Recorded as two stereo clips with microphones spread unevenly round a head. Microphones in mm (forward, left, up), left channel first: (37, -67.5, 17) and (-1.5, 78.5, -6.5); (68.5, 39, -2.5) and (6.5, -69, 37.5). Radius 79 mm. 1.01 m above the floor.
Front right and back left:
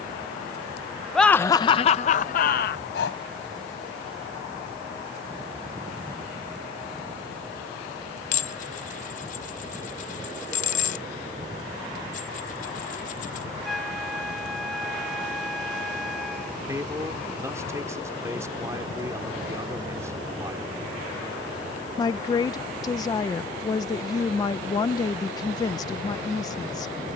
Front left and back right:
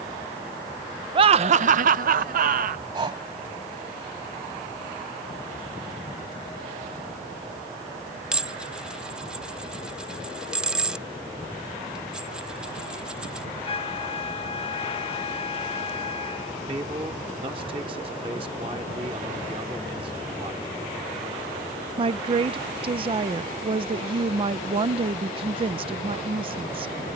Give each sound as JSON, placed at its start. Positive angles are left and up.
{"t": 1.1, "sound": "laughter", "azimuth_deg": -175}
{"t": 2.9, "sound": "breathing", "azimuth_deg": -70}
{"t": 8.3, "sound": "dishes clattering", "azimuth_deg": -35}
{"t": 13.6, "sound": "a flute", "azimuth_deg": 15}
{"t": 16.7, "sound": "a man speaking", "azimuth_deg": 180}
{"t": 22.0, "sound": "a woman speaking", "azimuth_deg": -120}